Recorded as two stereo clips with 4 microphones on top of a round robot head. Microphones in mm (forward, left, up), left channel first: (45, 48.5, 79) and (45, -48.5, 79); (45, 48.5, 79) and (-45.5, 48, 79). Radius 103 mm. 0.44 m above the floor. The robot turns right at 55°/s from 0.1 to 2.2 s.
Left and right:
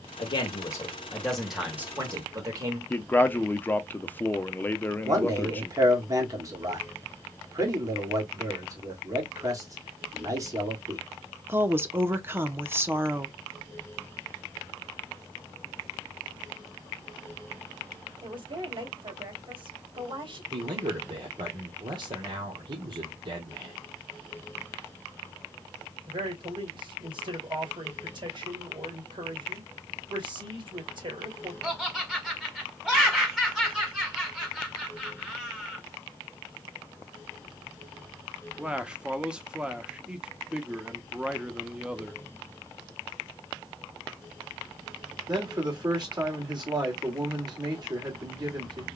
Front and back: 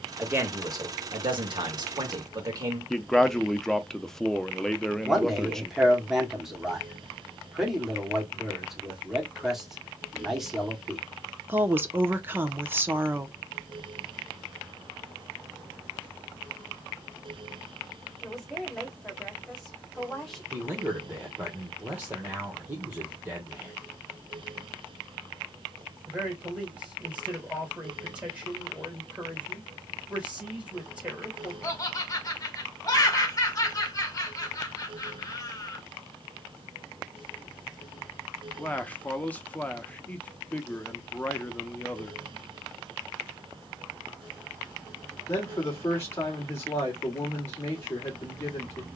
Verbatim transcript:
Again he whistled, a dozen times, twenty, but there came... He gradually dropped to the floor and lay there in One lethargy. Day, a pair of bantams arrived. Pretty little white birds with red crests and nice yellow feet. Paul was overcome with sorrow. It was very late for breakfast, but why should... He lingered a bit, but in less than an hour, he was a dead man. The very police, instead of offering protection or encouragement, were seized with terror for... Flash follows flash, each bigger and brighter than the other. Then for the first time in his life, a woman's nature had been given to him.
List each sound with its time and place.
0.2 s a man speaking: 110° left, 1.9 m; by 2.8 s 135° right, 1.9 m
2.9 s a man speaking: 75° left, 0.7 m
5.0 s a man speaking: 95° right, 1.6 m
11.5 s a woman speaking: 135° right, 0.9 m
18.2 s a woman speaking: 85° right, 2 m
20.5 s a man speaking: 110° right, 1.3 m
26.1 s a man speaking: 105° right, 2.5 m
31.6 s laughter: 5° right, 1.2 m
38.6 s a man speaking: 30° right, 0.9 m
45.3 s a man speaking: 55° right, 1.9 m